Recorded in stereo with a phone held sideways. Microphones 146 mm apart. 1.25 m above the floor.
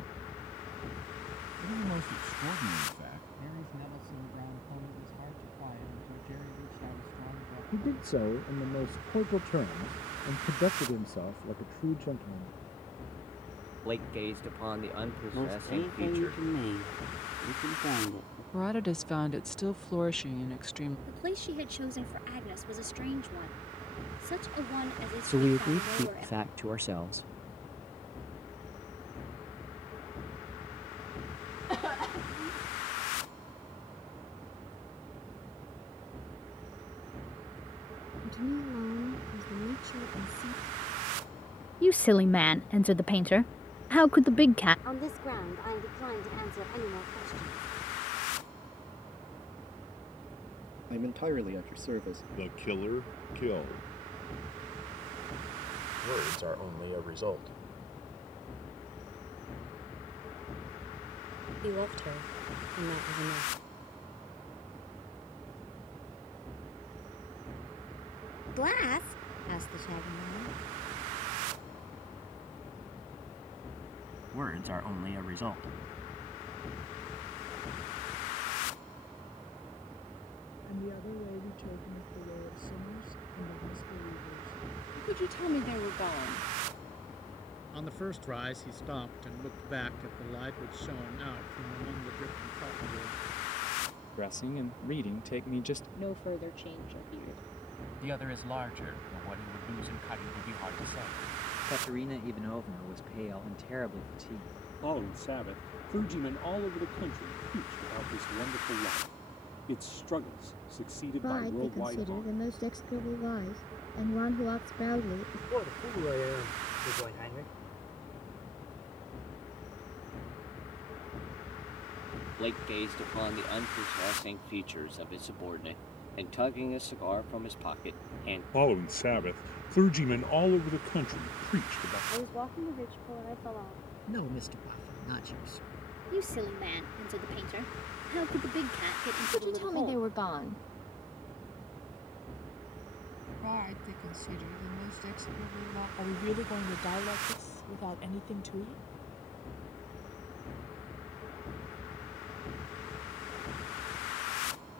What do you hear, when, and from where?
1.6 s a man speaking: 75° right (ahead or behind)
3.4 s a man speaking: 70° right (ahead or behind)
7.7 s a man speaking: 80° left
13.8 s a man speaking: 15° right (ahead or behind)
15.3 s a man speaking: 55° left (ahead or behind)
18.5 s a woman speaking: 5° left (ahead or behind)
21.1 s a woman speaking: 85° right
25.3 s a man speaking: 15° right (ahead or behind)
31.7 s a cough: 5° right (ahead or behind)
38.2 s a woman speaking: 25° right (ahead or behind)
41.8 s a woman speaking: 10° left (ahead or behind)
44.9 s a woman speaking: 25° left (ahead or behind)
50.9 s a man speaking: 60° right (ahead or behind)
52.4 s a man speaking: 60° left (ahead or behind)
56.0 s a man speaking: 35° right (ahead or behind)
61.6 s a woman speaking: 65° right (ahead or behind)
68.6 s a woman speaking: 65° left (ahead or behind)
74.3 s a man speaking: 15° right (ahead or behind)
80.7 s a woman speaking: 70° left (ahead or behind)
85.0 s a woman speaking: 85° left
87.7 s a man speaking: centre (ahead or behind)
94.2 s a man speaking: 60° left (ahead or behind)
96.0 s a woman speaking: 55° left (ahead or behind)
98.0 s a man speaking: 10° right (ahead or behind)
101.7 s a man speaking: 5° right (ahead or behind)
104.8 s a man speaking: 40° left (ahead or behind)
111.2 s a woman speaking: 25° left (ahead or behind)
115.5 s a man speaking: 20° left (ahead or behind)
122.4 s a man speaking: 50° left (ahead or behind)
128.5 s a man speaking: 80° left
132.1 s a woman speaking: 10° left (ahead or behind)
134.1 s a man speaking: 75° left (ahead or behind)
136.1 s a woman speaking: 70° right (ahead or behind)
139.2 s a woman speaking: 25° left (ahead or behind)
143.4 s a woman speaking: 65° right (ahead or behind)
146.0 s a woman speaking: 50° left (ahead or behind)